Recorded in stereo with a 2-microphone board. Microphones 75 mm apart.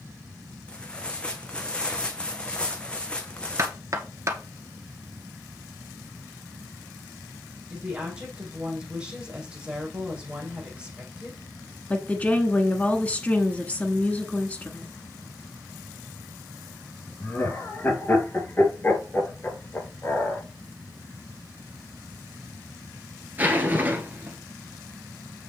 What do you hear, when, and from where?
0.7 s tearing paper: 10° left (ahead or behind), 1.4 m
3.6 s knocking: 40° right (ahead or behind), 1.3 m
7.7 s a woman speaking: 15° right (ahead or behind), 6 m
11.9 s a woman speaking: 20° left (ahead or behind), 1.1 m
17.2 s laughter: 25° left (ahead or behind), 2.5 m
23.4 s a zipper: 25° right (ahead or behind), 1.8 m